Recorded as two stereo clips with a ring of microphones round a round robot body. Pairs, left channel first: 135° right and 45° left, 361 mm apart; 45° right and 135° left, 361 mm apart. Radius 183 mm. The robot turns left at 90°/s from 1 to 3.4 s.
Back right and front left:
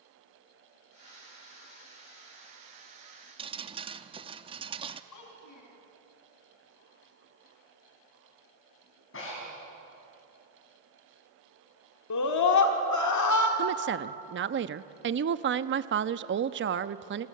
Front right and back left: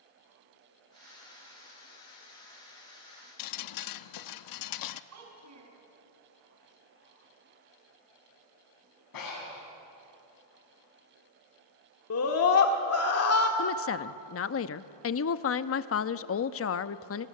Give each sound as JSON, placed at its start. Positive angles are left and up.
{"t": 3.4, "sound": "dripping", "azimuth_deg": -30, "distance_m": 0.8}
{"t": 5.1, "sound": "a child speaking", "azimuth_deg": 180, "distance_m": 6.0}
{"t": 9.1, "sound": "breathing", "azimuth_deg": -80, "distance_m": 7.5}
{"t": 12.1, "sound": "a scream", "azimuth_deg": -95, "distance_m": 1.7}
{"t": 13.6, "sound": "a woman speaking", "azimuth_deg": -5, "distance_m": 0.8}